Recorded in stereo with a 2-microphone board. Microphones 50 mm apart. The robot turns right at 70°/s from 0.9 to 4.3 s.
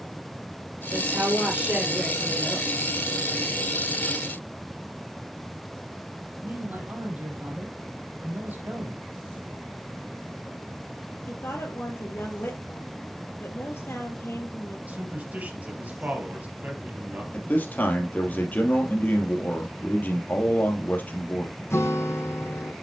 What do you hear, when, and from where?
0.9 s a woman speaking: 85° right, 3 m; by 2.7 s 35° left, 3 m
6.4 s a man speaking: 40° right (ahead or behind), 4.5 m
11.3 s a woman speaking: 60° left (ahead or behind), 2.5 m
14.9 s a man speaking: 35° right (ahead or behind), 3 m
17.3 s a man speaking: 35° left (ahead or behind), 2.5 m
21.7 s a guitar: 70° left (ahead or behind), 3 m